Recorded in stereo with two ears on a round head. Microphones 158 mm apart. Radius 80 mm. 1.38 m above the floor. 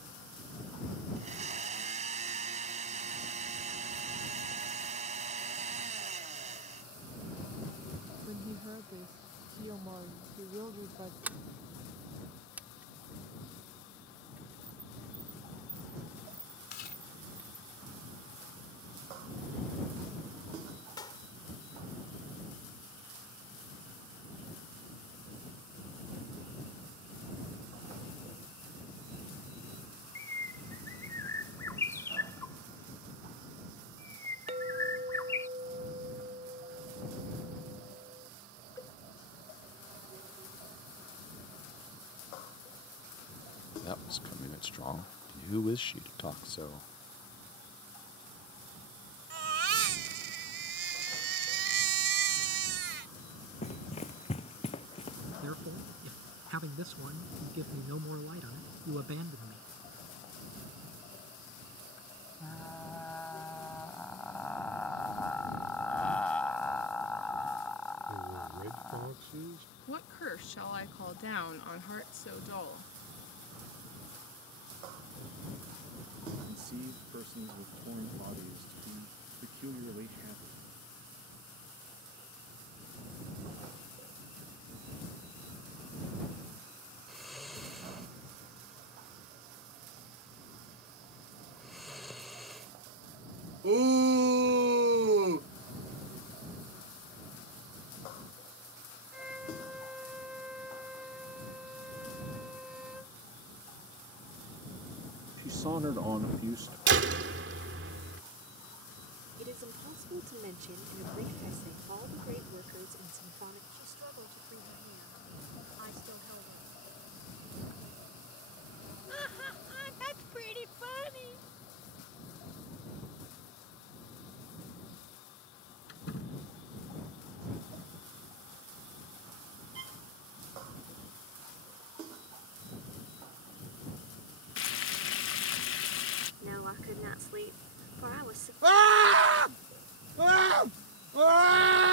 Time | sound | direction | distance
1.1 | a blender | 40° right (ahead or behind) | ?
8.3 | a woman speaking | 25° right (ahead or behind) | ?
11.2 | a sliding door | 10° right (ahead or behind) | ?
16.7 | chewing | 60° left (ahead or behind) | ?
21.0 | a clap | 25° left (ahead or behind) | ?
30.1 | a bird | 15° left (ahead or behind) | ?
34.5 | a clink | 35° right (ahead or behind) | ?
38.8 | a cowbell | 20° left (ahead or behind) | ?
43.8 | a man speaking | 25° left (ahead or behind) | ?
49.3 | a baby crying | 70° right (ahead or behind) | ?
53.6 | running footsteps | 40° left (ahead or behind) | ?
55.4 | a man speaking | 85° right | ?
62.4 | frying | 10° left (ahead or behind) | ?
68.1 | a man speaking | 80° right | ?
69.9 | a woman speaking | 80° left | ?
76.5 | a man speaking | 65° right (ahead or behind) | ?
87.1 | snoring | centre (ahead or behind) | ?
93.6 | a shout | 65° right (ahead or behind) | ?
99.1 | a violin | 5° right (ahead or behind) | ?
105.4 | a man speaking | 25° right (ahead or behind) | ?
106.9 | a door slam | 70° right (ahead or behind) | ?
109.4 | a woman speaking | 45° right (ahead or behind) | ?
113.7 | a woman speaking | 90° right | ?
119.1 | laughter | 5° left (ahead or behind) | ?
125.9 | a door slam | 70° left (ahead or behind) | ?
129.8 | a violin | 80° right | ?
134.6 | frying | 75° left (ahead or behind) | ?
136.4 | a woman speaking | 75° right (ahead or behind) | ?
138.6 | a scream | 70° right (ahead or behind) | ?